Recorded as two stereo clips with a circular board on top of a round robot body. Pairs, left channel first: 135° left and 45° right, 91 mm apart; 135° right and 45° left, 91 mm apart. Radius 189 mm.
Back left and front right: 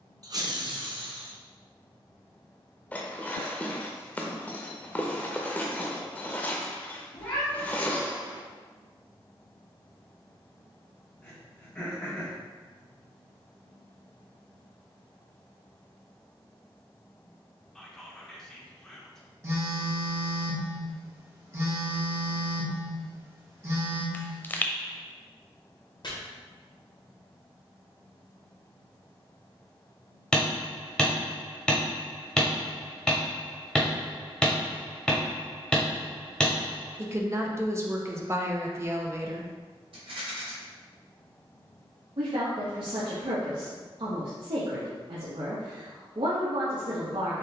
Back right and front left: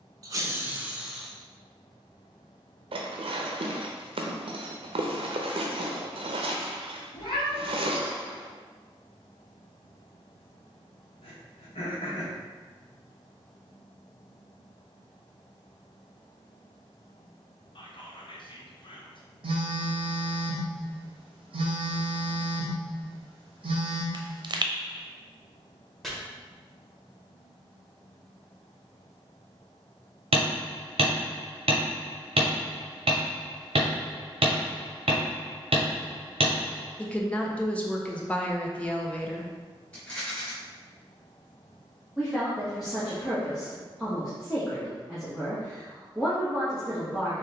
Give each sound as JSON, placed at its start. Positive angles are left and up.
{"t": 0.2, "sound": "laughter", "azimuth_deg": 0, "distance_m": 1.2}
{"t": 2.9, "sound": "dishes clattering", "azimuth_deg": 60, "distance_m": 0.6}
{"t": 7.1, "sound": "a cat meowing", "azimuth_deg": -175, "distance_m": 1.4}
{"t": 11.2, "sound": "throat clearing", "azimuth_deg": -150, "distance_m": 0.5}
{"t": 17.8, "sound": "whispering", "azimuth_deg": -140, "distance_m": 1.2}
{"t": 19.4, "sound": "a phone buzzing", "azimuth_deg": 20, "distance_m": 0.9}
{"t": 24.1, "sound": "a pop", "azimuth_deg": 70, "distance_m": 0.8}
{"t": 26.0, "sound": "chopping", "azimuth_deg": 135, "distance_m": 1.4}
{"t": 30.3, "sound": "hammering", "azimuth_deg": 50, "distance_m": 0.8}
{"t": 37.0, "sound": "a woman speaking", "azimuth_deg": -70, "distance_m": 1.0}
{"t": 39.9, "sound": "a rattle", "azimuth_deg": -55, "distance_m": 1.7}
{"t": 42.2, "sound": "a woman speaking", "azimuth_deg": -50, "distance_m": 1.3}